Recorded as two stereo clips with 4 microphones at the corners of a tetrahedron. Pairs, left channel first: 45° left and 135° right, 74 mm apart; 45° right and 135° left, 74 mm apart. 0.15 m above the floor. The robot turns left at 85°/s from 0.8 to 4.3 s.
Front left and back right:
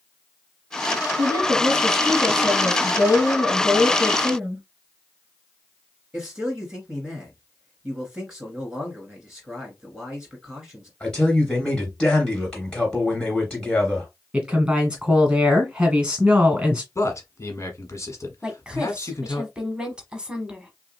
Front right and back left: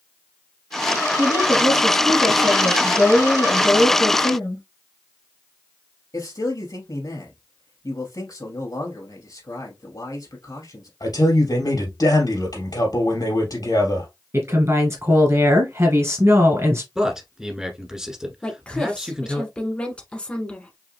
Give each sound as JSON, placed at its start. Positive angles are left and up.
{"t": 1.2, "sound": "a woman speaking", "azimuth_deg": -160, "distance_m": 3.0}
{"t": 6.1, "sound": "a man speaking", "azimuth_deg": -55, "distance_m": 2.5}
{"t": 11.0, "sound": "a man speaking", "azimuth_deg": -35, "distance_m": 3.0}
{"t": 14.3, "sound": "a woman speaking", "azimuth_deg": 155, "distance_m": 1.8}
{"t": 16.9, "sound": "a man speaking", "azimuth_deg": 60, "distance_m": 1.3}
{"t": 18.4, "sound": "a woman speaking", "azimuth_deg": -85, "distance_m": 1.0}